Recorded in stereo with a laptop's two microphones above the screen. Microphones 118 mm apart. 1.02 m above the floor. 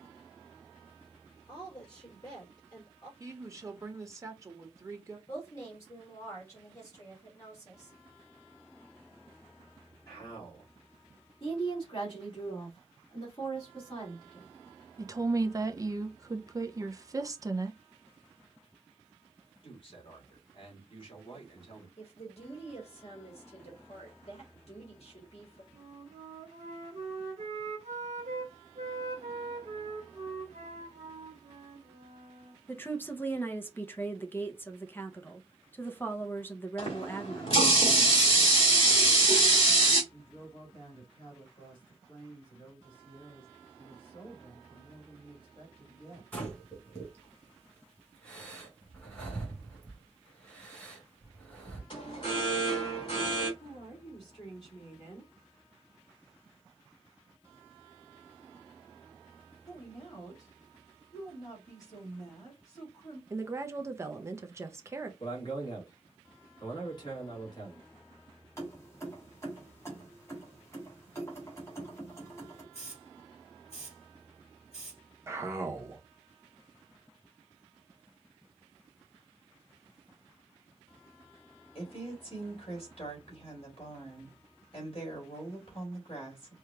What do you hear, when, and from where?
1.5 s a woman speaking: 40° left (ahead or behind), 2.5 m
3.2 s a woman speaking: 25° right (ahead or behind), 1.2 m
5.3 s a woman speaking: 25° left (ahead or behind), 2 m
10.1 s a man speaking: 35° left (ahead or behind), 2.5 m
11.4 s a woman speaking: 45° left (ahead or behind), 2 m
15.0 s a woman speaking: 30° right (ahead or behind), 0.5 m
19.6 s a man speaking: 50° left (ahead or behind), 2 m
22.0 s a woman speaking: 60° left (ahead or behind), 1.6 m
25.7 s a flute: 75° right (ahead or behind), 1.6 m
32.7 s a woman speaking: 20° left (ahead or behind), 0.6 m
36.8 s a running tap: 50° left (ahead or behind), 1.8 m
40.1 s a woman speaking: 45° left (ahead or behind), 3 m
46.3 s breathing: 15° left (ahead or behind), 1.8 m
51.9 s an alarm: 50° left (ahead or behind), 2.5 m
53.6 s a woman speaking: 40° left (ahead or behind), 2.5 m
59.7 s a woman speaking: 30° left (ahead or behind), 2.5 m
63.3 s a woman speaking: 25° right (ahead or behind), 0.6 m
65.2 s a man speaking: 40° left (ahead or behind), 1.3 m
68.6 s keys jangling: 25° left (ahead or behind), 1.2 m
72.7 s a hiss: 60° left (ahead or behind), 1.8 m
75.3 s a man speaking: 25° right (ahead or behind), 1.1 m
81.8 s a woman speaking: 55° left (ahead or behind), 2.5 m